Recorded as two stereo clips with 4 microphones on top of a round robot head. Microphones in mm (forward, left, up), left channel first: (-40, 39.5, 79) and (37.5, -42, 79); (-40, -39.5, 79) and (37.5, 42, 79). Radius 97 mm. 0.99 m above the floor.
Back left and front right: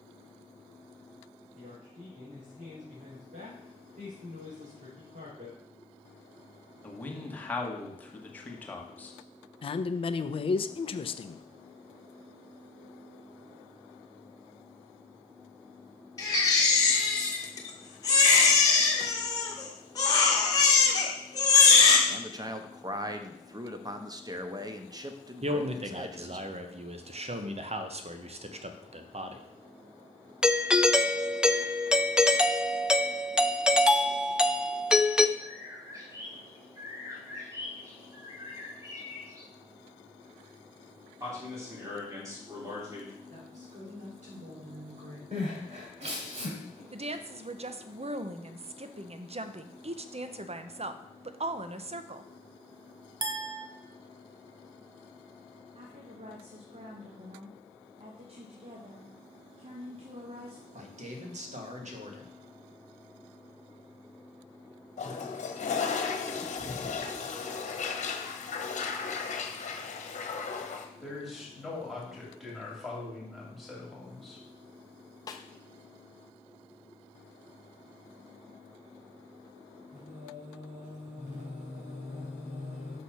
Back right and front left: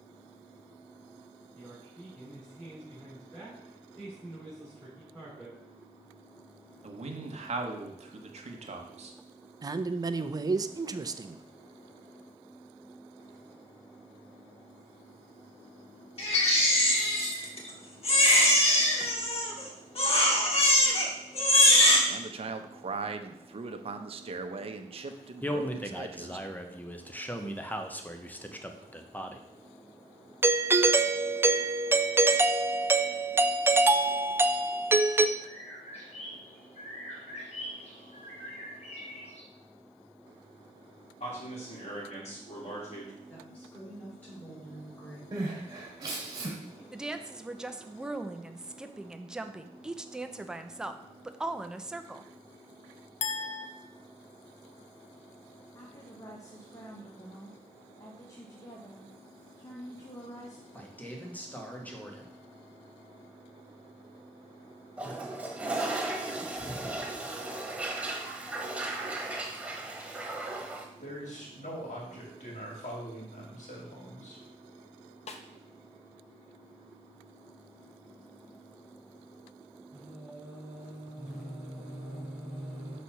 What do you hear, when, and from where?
1.6 s a man speaking: 50° right, 4 m
6.8 s a man speaking: 60° left, 1.3 m
9.6 s a man speaking: 100° left, 0.5 m
16.2 s a baby crying: 170° right, 1.5 m
22.1 s a man speaking: 10° left, 0.7 m
25.4 s a man speaking: 60° right, 0.7 m
30.4 s a doorbell: 25° left, 0.5 m
35.4 s a bird: 105° right, 3 m
41.2 s a man speaking: 100° right, 3 m
43.3 s a woman speaking: 55° right, 4.5 m
45.3 s crying: 15° right, 1.6 m
46.9 s a woman speaking: 35° right, 0.6 m
53.2 s a clink: 100° right, 0.6 m
55.8 s a woman speaking: 75° right, 1.0 m
60.7 s a man speaking: 55° right, 1.3 m
65.0 s a toilet flushing: 125° left, 1.1 m
71.0 s a man speaking: 135° right, 2.5 m
75.3 s a snare drum: 165° right, 0.5 m
79.9 s singing: 40° right, 3.5 m